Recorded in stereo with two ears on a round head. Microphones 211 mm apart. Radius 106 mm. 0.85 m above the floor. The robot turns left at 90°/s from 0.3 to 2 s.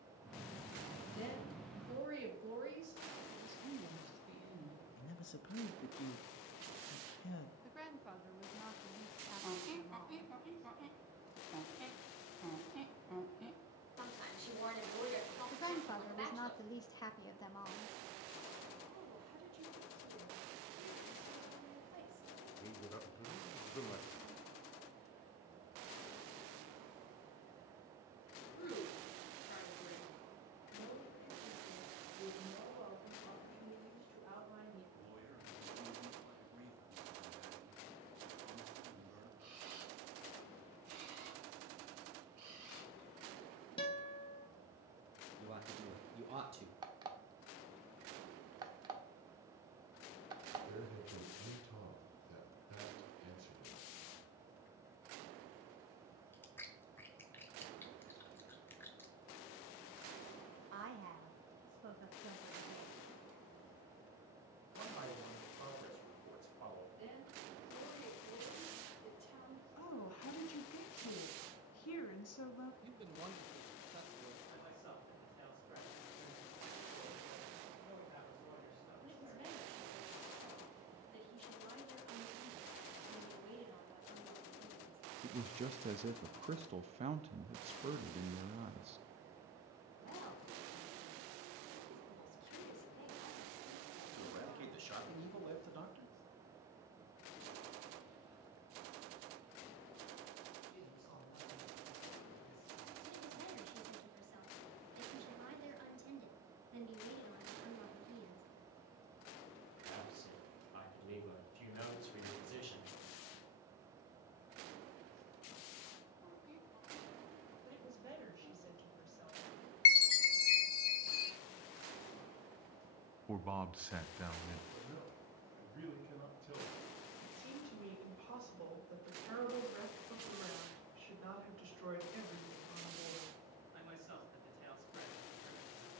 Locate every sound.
1.1 s a woman speaking: 30° left, 3.5 m; by 3.0 s 50° right, 3.5 m
3.3 s a woman speaking: 45° right (ahead or behind), 3 m
5.0 s a man speaking: 50° left (ahead or behind), 0.7 m
7.6 s a woman speaking: centre (ahead or behind), 0.8 m
9.4 s a squeak: centre (ahead or behind), 1.3 m
14.0 s a woman speaking: 75° right (ahead or behind), 4 m
15.5 s a woman speaking: 15° left (ahead or behind), 0.9 m
18.9 s a woman speaking: 75° right (ahead or behind), 2 m
22.6 s a man speaking: 15° left (ahead or behind), 1.0 m
28.6 s a woman speaking: 40° left (ahead or behind), 1.5 m
30.7 s a woman speaking: 75° right (ahead or behind), 4 m
34.9 s a man speaking: 55° right (ahead or behind), 1.8 m
39.4 s a camera shutter: 80° right, 3.5 m
43.8 s a guitar: 20° left (ahead or behind), 1.1 m
45.4 s a man speaking: 25° right (ahead or behind), 0.9 m
46.8 s an alarm clock: 20° right (ahead or behind), 1.0 m
50.5 s a man speaking: 70° right (ahead or behind), 2.5 m
56.3 s chewing: 10° left (ahead or behind), 1.0 m
60.7 s a woman speaking: 50° right (ahead or behind), 0.8 m
64.7 s a man speaking: 65° right (ahead or behind), 3 m
66.9 s a woman speaking: 30° right (ahead or behind), 5.5 m
69.8 s a woman speaking: 65° left (ahead or behind), 1.1 m
72.8 s a man speaking: 20° right (ahead or behind), 0.7 m
74.5 s a man speaking: 15° right (ahead or behind), 3 m
79.0 s a woman speaking: 25° right (ahead or behind), 5.5 m
85.2 s a man speaking: 25° right (ahead or behind), 0.5 m
90.0 s a woman speaking: 55° right (ahead or behind), 3 m
94.1 s a man speaking: 60° right (ahead or behind), 1.7 m
100.7 s a man speaking: 80° right, 5 m
103.1 s a woman speaking: 65° right (ahead or behind), 2.5 m
109.8 s a man speaking: 65° right (ahead or behind), 3 m
116.2 s a squeak: 15° right (ahead or behind), 2.5 m
117.6 s a woman speaking: 15° right (ahead or behind), 3 m
119.8 s a chime: 60° left (ahead or behind), 0.5 m
123.3 s a man speaking: 5° right (ahead or behind), 0.5 m
124.7 s a man speaking: 50° right (ahead or behind), 6 m
127.2 s a woman speaking: 60° right (ahead or behind), 5 m
133.7 s a man speaking: 85° right, 4 m